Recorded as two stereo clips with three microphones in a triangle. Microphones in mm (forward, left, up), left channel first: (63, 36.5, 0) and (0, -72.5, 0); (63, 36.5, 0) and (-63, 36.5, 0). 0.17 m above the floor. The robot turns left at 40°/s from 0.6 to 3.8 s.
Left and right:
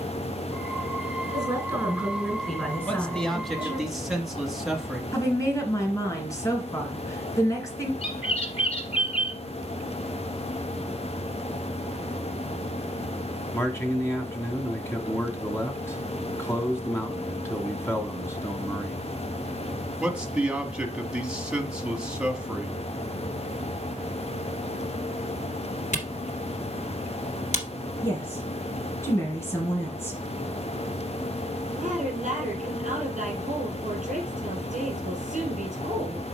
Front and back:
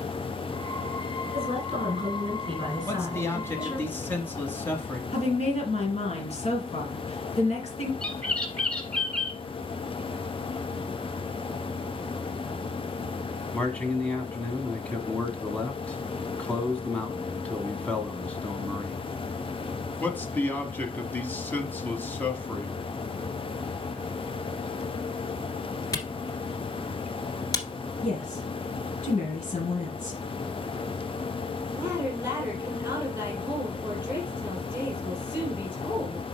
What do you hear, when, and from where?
1.3 s a woman speaking: 165° right, 2.5 m; by 3.9 s 95° left, 2.5 m
2.9 s a man speaking: 5° right, 1.1 m; by 5.0 s 40° right, 1.1 m
5.1 s a woman speaking: straight ahead, 2.5 m
8.0 s a bird: 80° left, 1.6 m
13.5 s a man speaking: 60° left, 1.2 m
20.0 s a man speaking: 55° right, 1.5 m
25.9 s a camera shutter: 60° left, 1.8 m
28.0 s a woman speaking: 10° right, 3 m
31.7 s a woman speaking: 105° right, 4 m